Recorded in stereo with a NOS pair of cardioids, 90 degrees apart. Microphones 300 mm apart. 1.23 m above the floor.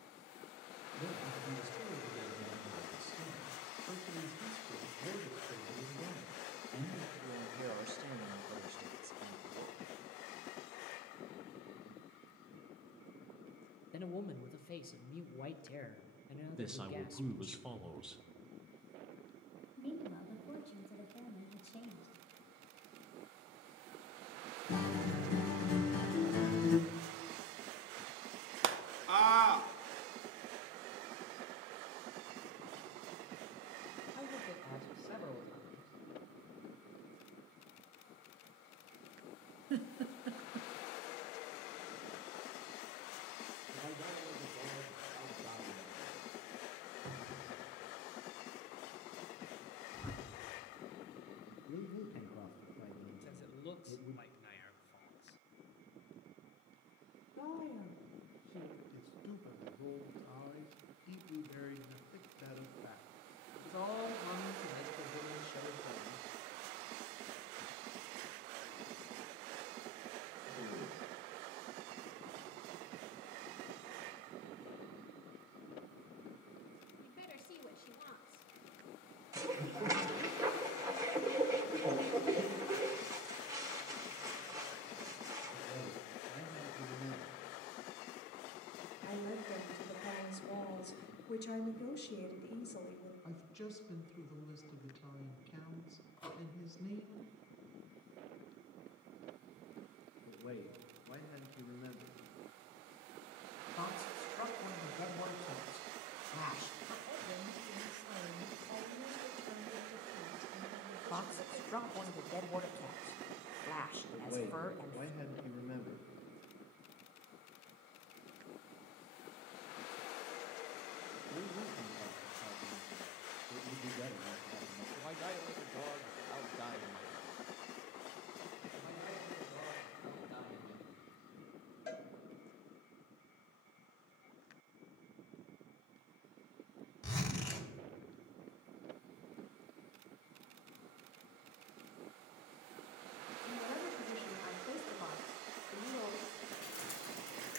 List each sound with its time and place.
1.0 s a man speaking: 5° left, 1.7 m
7.1 s a man speaking: 35° right, 0.5 m
13.9 s a man speaking: 30° left, 0.6 m
16.6 s a man speaking: 5° right, 0.5 m
19.8 s a woman speaking: 20° left, 1.8 m
24.7 s a guitar: 60° left, 0.9 m
28.6 s a scream: 45° right, 0.7 m
34.1 s a man speaking: 10° left, 0.9 m
39.7 s a giggle: 50° right, 0.5 m
43.7 s a man speaking: 15° right, 0.9 m
47.0 s a cupboard door: 45° right, 0.7 m
49.9 s a whoosh: 10° left, 1.9 m
51.7 s a man speaking: 65° left, 0.6 m
53.2 s a man speaking: 35° left, 0.6 m
57.4 s a woman speaking: 55° left, 0.8 m
58.9 s a man speaking: 60° left, 0.6 m
63.6 s a woman speaking: 65° left, 0.9 m
70.5 s a man speaking: 65° left, 1.7 m
77.0 s a woman speaking: 30° left, 0.8 m
79.3 s dishes clattering: 10° right, 1.0 m
85.5 s a man speaking: 20° left, 1.7 m
89.0 s a woman speaking: 35° left, 1.2 m
93.2 s a woman speaking: 10° left, 1.7 m
96.2 s a microwave: 15° left, 1.7 m
100.2 s a man speaking: 45° left, 1.1 m
103.8 s a woman speaking: 30° left, 1.6 m
106.9 s a woman speaking: 55° right, 1.0 m
111.1 s a woman speaking: 5° left, 0.6 m
114.1 s a man speaking: 25° left, 1.1 m
121.3 s a man speaking: 5° left, 0.9 m
125.0 s a man speaking: straight ahead, 0.5 m
128.8 s a man speaking: 65° left, 1.7 m
131.9 s a cowbell: 35° left, 0.9 m
137.0 s a zipper: 15° left, 1.8 m
143.4 s a woman speaking: 50° left, 1.5 m
146.5 s dripping: 55° left, 1.3 m